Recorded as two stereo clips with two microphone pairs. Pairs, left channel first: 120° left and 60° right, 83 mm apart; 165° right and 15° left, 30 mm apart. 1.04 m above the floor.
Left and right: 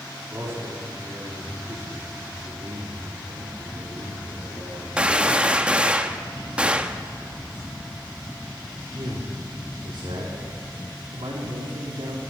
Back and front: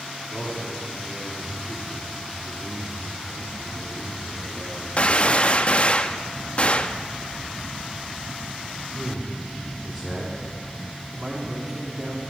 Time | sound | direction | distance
0.3 | a man speaking | 115° right | 2.5 m
5.0 | a gunshot | 130° right | 0.6 m
8.9 | a man speaking | 65° right | 2.5 m
11.1 | a man speaking | 60° right | 3 m